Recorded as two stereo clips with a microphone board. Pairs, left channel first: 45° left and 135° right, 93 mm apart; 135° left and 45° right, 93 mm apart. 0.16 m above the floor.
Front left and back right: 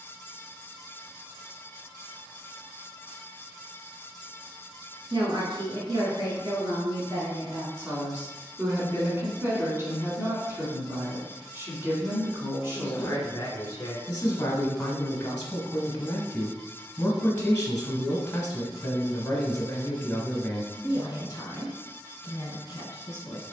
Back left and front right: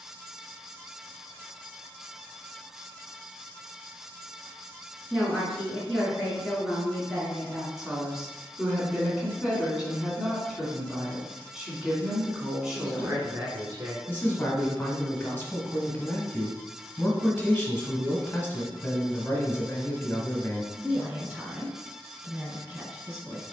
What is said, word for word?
No, actually, ito kay ikaw lang ni talaga. Tsars, who had been a Confederate and had not threatened by it, should give him the cold shoulder. This is why we find in the Gospel according to Matthew more quotations from the Old Testament than in the writings of any of the other evangelists. We are in time. We have kept his word.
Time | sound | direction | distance
5.1 | a woman speaking | 125° right | 2.5 m
7.8 | a woman speaking | 125° right | 1.6 m
12.8 | a man speaking | straight ahead | 2 m
14.1 | a man speaking | 90° left | 1.1 m
20.7 | a woman speaking | 10° left | 1.5 m